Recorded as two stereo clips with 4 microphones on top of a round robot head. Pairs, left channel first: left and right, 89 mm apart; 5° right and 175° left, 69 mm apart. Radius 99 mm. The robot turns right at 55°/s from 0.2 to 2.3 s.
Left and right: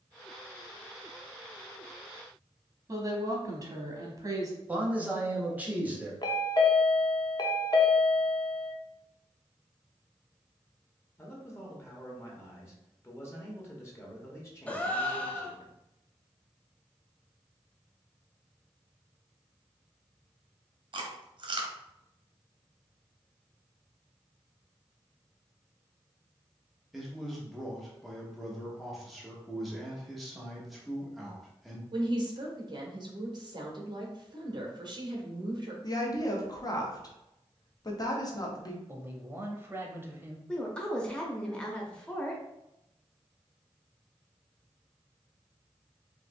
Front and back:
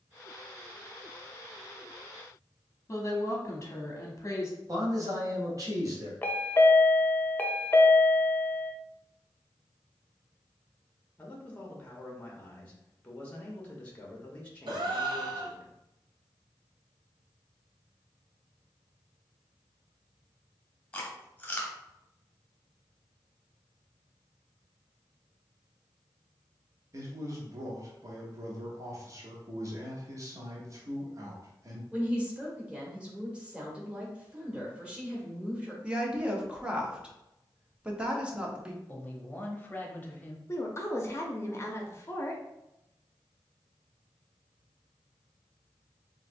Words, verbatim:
Well, they welcomed her and praised. Fond as I am of cheese there. I looked with all the power of my eyes, but was unable to discover the least change in the surface area. It was brought by a brother officer who was at his side throughout, and when he spoke again, his words sounded like thunder, for she had removed her. The idea of craft. But that is not the be- Only one fragment of him. We were always having him out at the fort.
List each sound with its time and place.
2.9 s a woman speaking: 55° right, 0.9 m
4.7 s a man speaking: 160° right, 1.4 m
6.2 s a chime: 55° left, 0.7 m
11.2 s a man speaking: 50° left, 1.2 m
14.7 s a gasp: 165° left, 0.8 m
20.9 s chewing: 75° right, 0.9 m
26.9 s a man speaking: straight behind, 1.0 m
31.9 s a woman speaking: 115° right, 1.5 m
35.8 s a woman speaking: 105° left, 1.3 m
38.9 s a man speaking: 50° right, 1.0 m
40.5 s a woman speaking: 15° left, 0.8 m